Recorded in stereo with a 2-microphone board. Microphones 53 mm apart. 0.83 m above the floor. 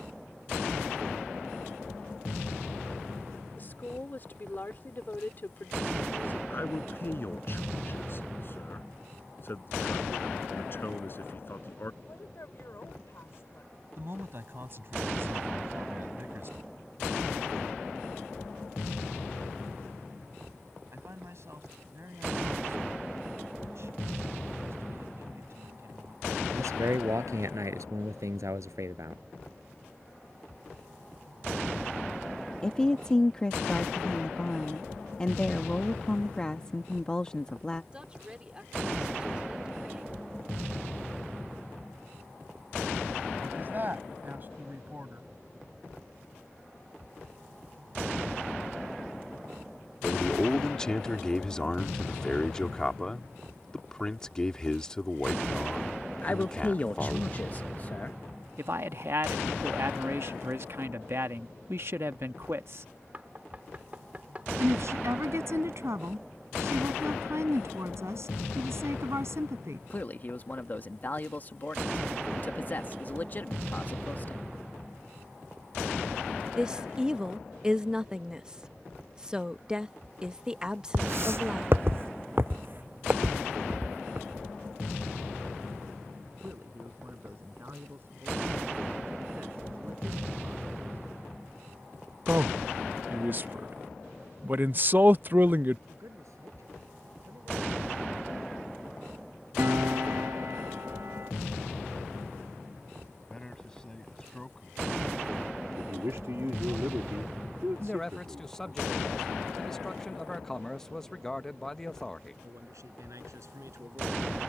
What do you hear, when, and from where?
3.6 s a woman speaking: 40° left (ahead or behind)
6.5 s a man speaking: 45° left (ahead or behind)
12.0 s a woman speaking: 55° left (ahead or behind)
14.0 s a man speaking: 50° right (ahead or behind)
20.9 s a man speaking: 60° right (ahead or behind)
26.5 s a man speaking: 80° right
32.6 s a woman speaking: 20° left (ahead or behind)
37.9 s a woman speaking: 20° right (ahead or behind)
43.4 s a man speaking: 40° right (ahead or behind)
50.0 s a man speaking: 15° left (ahead or behind)
56.2 s a man speaking: 35° left (ahead or behind)
58.6 s a man speaking: 55° right (ahead or behind)
63.1 s knocking: 30° right (ahead or behind)
64.6 s a woman speaking: 65° right (ahead or behind)
69.9 s a man speaking: 40° left (ahead or behind)
76.6 s a woman speaking: 15° right (ahead or behind)
80.9 s footsteps: 55° right (ahead or behind); by 84.4 s 40° right (ahead or behind)
86.4 s a man speaking: 50° right (ahead or behind)
92.3 s a man speaking: 40° right (ahead or behind)
95.9 s a man speaking: 80° right
99.6 s a piano: 60° right (ahead or behind)
103.3 s a man speaking: 15° left (ahead or behind)
105.8 s a man speaking: 65° right (ahead or behind)
107.8 s a man speaking: 10° left (ahead or behind)
112.4 s a man speaking: 75° right (ahead or behind)